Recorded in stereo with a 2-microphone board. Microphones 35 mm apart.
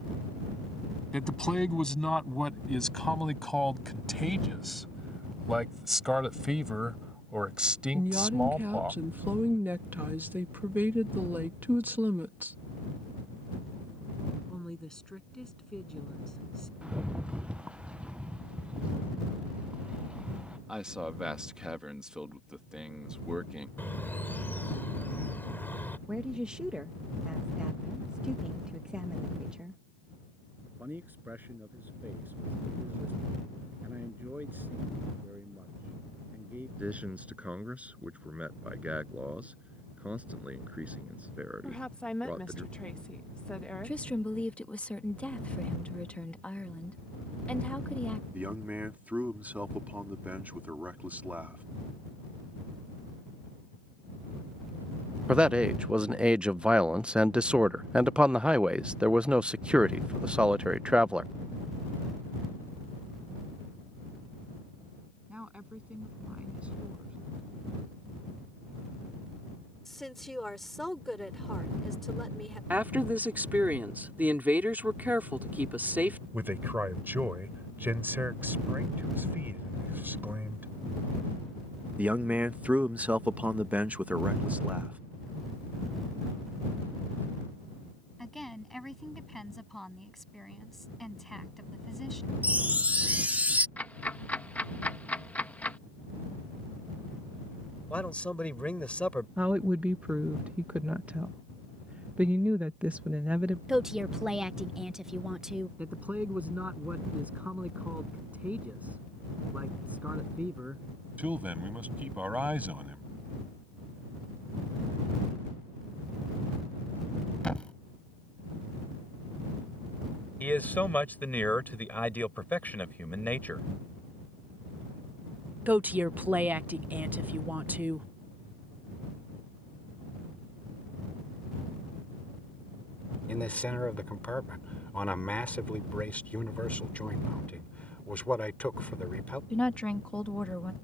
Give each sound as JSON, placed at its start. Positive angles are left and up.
{"t": 1.1, "sound": "a man speaking", "side_deg": 25}
{"t": 7.9, "sound": "a woman speaking", "side_deg": -75}
{"t": 14.5, "sound": "a woman speaking", "side_deg": 15}
{"t": 16.8, "sound": "a rattle", "side_deg": -40}
{"t": 20.7, "sound": "a man speaking", "side_deg": -25}
{"t": 23.8, "sound": "a bird", "side_deg": 80}
{"t": 26.1, "sound": "a woman speaking", "side_deg": -25}
{"t": 30.7, "sound": "a man speaking", "side_deg": -70}
{"t": 36.8, "sound": "a man speaking", "side_deg": -40}
{"t": 41.6, "sound": "a woman speaking", "side_deg": 30}
{"t": 43.8, "sound": "a woman speaking", "side_deg": 40}
{"t": 48.3, "sound": "a man speaking", "side_deg": -55}
{"t": 55.3, "sound": "a man speaking", "side_deg": -35}
{"t": 65.3, "sound": "a woman speaking", "side_deg": -35}
{"t": 69.8, "sound": "a woman speaking", "side_deg": 5}
{"t": 72.7, "sound": "a woman speaking", "side_deg": -60}
{"t": 76.3, "sound": "a man speaking", "side_deg": -75}
{"t": 82.0, "sound": "a man speaking", "side_deg": -45}
{"t": 88.2, "sound": "a woman speaking", "side_deg": 10}
{"t": 92.4, "sound": "a chime", "side_deg": -50}
{"t": 93.8, "sound": "ticking", "side_deg": 50}
{"t": 97.9, "sound": "a man speaking", "side_deg": 40}
{"t": 99.4, "sound": "a woman speaking", "side_deg": -45}
{"t": 103.7, "sound": "a woman speaking", "side_deg": -20}
{"t": 105.8, "sound": "a man speaking", "side_deg": -45}
{"t": 111.2, "sound": "a man speaking", "side_deg": -50}
{"t": 117.4, "sound": "a thud", "side_deg": 35}
{"t": 120.4, "sound": "a man speaking", "side_deg": 60}
{"t": 125.7, "sound": "a woman speaking", "side_deg": -60}
{"t": 133.3, "sound": "a man speaking", "side_deg": 50}
{"t": 139.5, "sound": "a woman speaking", "side_deg": 35}